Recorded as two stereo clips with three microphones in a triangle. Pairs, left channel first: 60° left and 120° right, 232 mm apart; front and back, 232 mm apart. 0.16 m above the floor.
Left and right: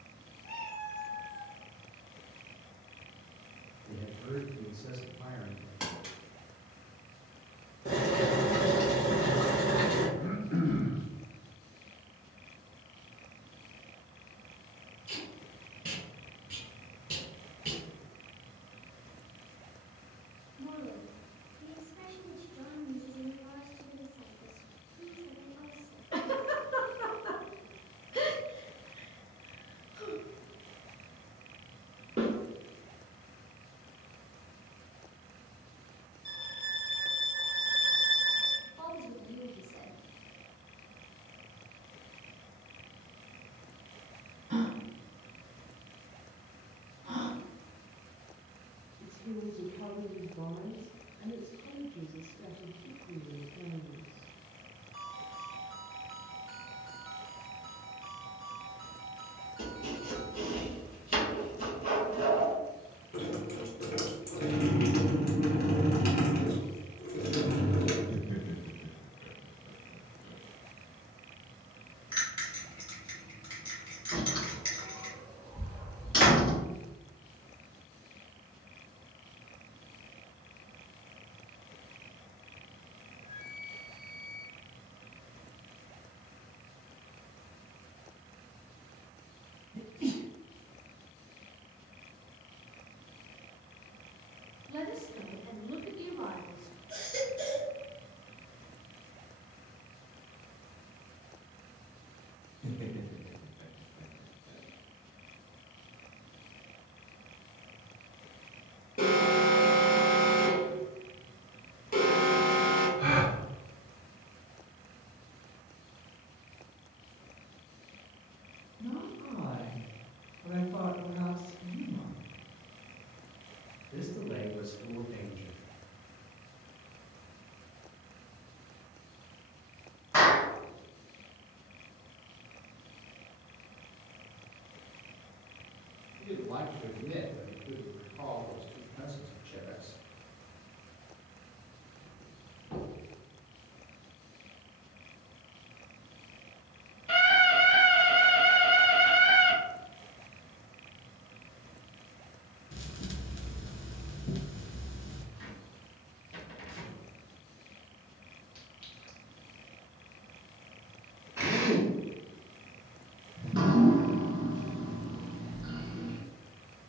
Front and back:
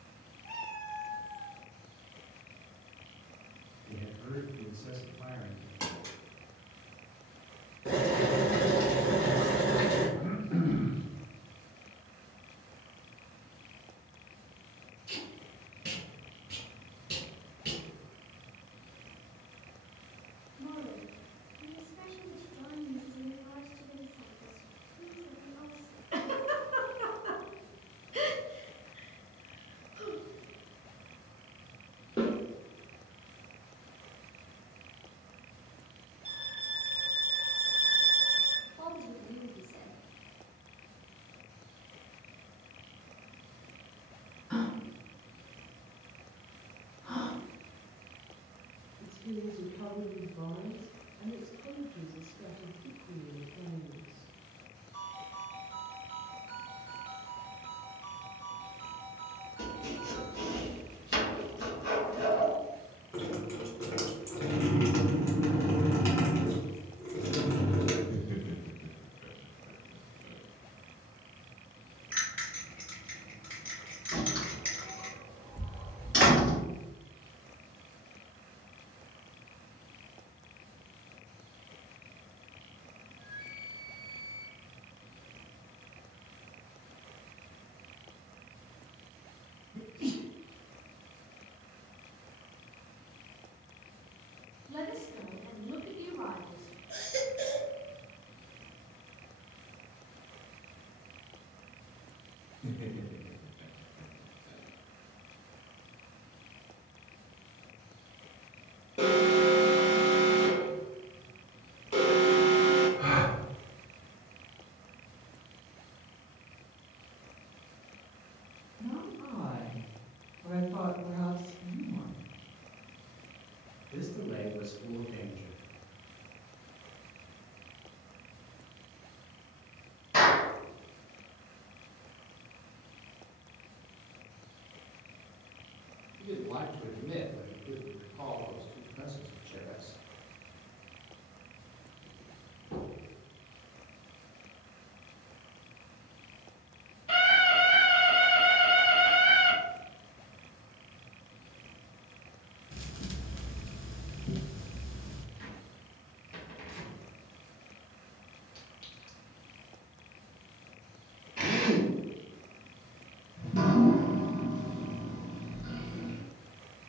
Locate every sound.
0.4 s a cat meowing: 20° left, 1.8 m; by 1.5 s 95° left, 0.5 m
3.9 s a man speaking: 110° right, 1.0 m
5.8 s crumpling: 40° right, 1.3 m
7.8 s boiling: 10° left, 1.5 m
10.2 s throat clearing: 65° left, 1.1 m
15.1 s tape being pulled: 155° right, 0.7 m
20.6 s a woman speaking: 65° right, 1.1 m
26.1 s a giggle: 125° left, 0.5 m
32.2 s a snare drum: 65° right, 1.2 m
36.2 s a violin: 20° right, 0.8 m
38.7 s a woman speaking: 10° right, 1.2 m
44.5 s a gasp: 80° right, 0.6 m
49.0 s a woman speaking: 100° right, 1.6 m
54.9 s a ringtone: 40° left, 1.0 m
59.6 s chopping: 20° left, 1.1 m
63.1 s dripping: 75° left, 1.2 m
68.1 s laughter: 50° left, 1.1 m
72.1 s a bell: 75° right, 1.7 m
74.1 s a door slam: 5° right, 1.8 m
76.2 s hammering: 15° left, 1.9 m
83.1 s a flute: 5° left, 1.4 m
89.7 s a sneeze: 140° right, 1.6 m
94.7 s a woman speaking: 135° right, 1.0 m
96.9 s a baby crying: 5° right, 1.9 m
102.6 s laughter: 155° right, 1.1 m
109.0 s an alarm: 45° left, 0.9 m
113.0 s a gasp: 120° right, 0.9 m
118.8 s a woman speaking: 105° left, 1.6 m
123.9 s a man speaking: 45° left, 1.9 m
130.1 s a clap: 15° right, 1.5 m
136.2 s a man speaking: 170° left, 1.1 m
142.0 s a doorbell: straight ahead, 1.7 m
147.1 s a scream: 30° left, 1.6 m
152.7 s a thud: 30° left, 0.6 m
155.3 s a cupboard door: 45° left, 1.4 m
158.6 s a clink: 25° left, 1.6 m
161.4 s a drill: 170° left, 0.8 m
163.4 s dripping: 50° right, 0.5 m